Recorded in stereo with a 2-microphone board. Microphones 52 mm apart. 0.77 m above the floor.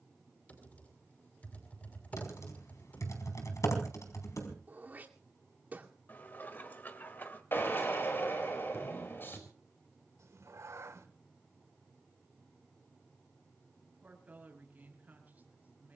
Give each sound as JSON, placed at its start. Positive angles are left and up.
{"t": 0.5, "sound": "typing on a keyboard", "side_deg": 30, "distance_m": 6.5}
{"t": 2.2, "sound": "typing on a keyboard", "side_deg": 80, "distance_m": 4.5}
{"t": 4.7, "sound": "throat clearing", "side_deg": -35, "distance_m": 2.5}
{"t": 6.1, "sound": "dishes clattering", "side_deg": 40, "distance_m": 1.9}
{"t": 7.5, "sound": "a drill", "side_deg": 45, "distance_m": 4.5}
{"t": 10.2, "sound": "a cat meowing", "side_deg": -65, "distance_m": 1.5}
{"t": 13.9, "sound": "a woman speaking", "side_deg": -30, "distance_m": 8.5}